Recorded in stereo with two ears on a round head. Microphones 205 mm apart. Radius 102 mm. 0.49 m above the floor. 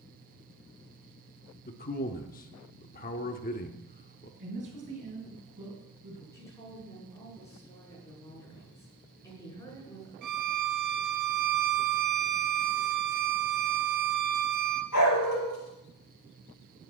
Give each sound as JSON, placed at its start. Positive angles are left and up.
{"t": 1.7, "sound": "a man speaking", "side_deg": 40, "distance_m": 0.8}
{"t": 4.4, "sound": "a woman speaking", "side_deg": -35, "distance_m": 6.5}
{"t": 6.3, "sound": "a woman speaking", "side_deg": 15, "distance_m": 6.5}
{"t": 10.2, "sound": "a violin", "side_deg": -40, "distance_m": 1.3}
{"t": 14.9, "sound": "a dog barking", "side_deg": 85, "distance_m": 3.0}